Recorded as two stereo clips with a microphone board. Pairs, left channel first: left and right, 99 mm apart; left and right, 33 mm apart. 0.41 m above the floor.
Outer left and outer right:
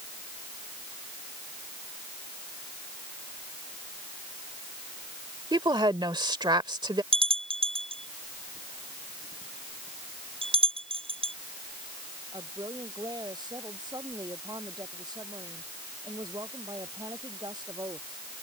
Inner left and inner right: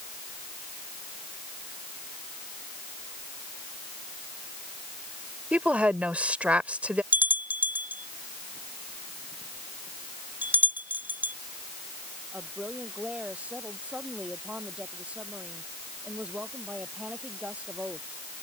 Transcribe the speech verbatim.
People had no straps today. A brilliant glare settled suddenly upon the deck of the submarine and was welcomed by a panicky gust of oaths.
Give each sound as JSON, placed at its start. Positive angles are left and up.
{"t": 5.5, "sound": "a woman speaking", "side_deg": -50}
{"t": 7.1, "sound": "a bell", "side_deg": -65}
{"t": 12.3, "sound": "a woman speaking", "side_deg": -45}